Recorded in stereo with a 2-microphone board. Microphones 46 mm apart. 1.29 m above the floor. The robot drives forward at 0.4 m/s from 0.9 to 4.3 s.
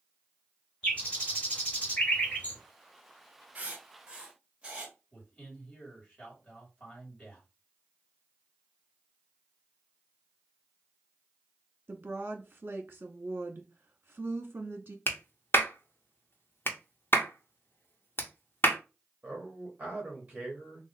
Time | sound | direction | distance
0.8 | a bird | 25° left (ahead or behind) | 1.9 m
3.5 | writing | 35° right (ahead or behind) | 0.7 m
5.1 | a man speaking | 15° left (ahead or behind) | 2.0 m
11.9 | a woman speaking | 50° right (ahead or behind) | 0.9 m
15.1 | a clap | 55° left (ahead or behind) | 0.6 m
19.2 | a man speaking | 25° right (ahead or behind) | 1.0 m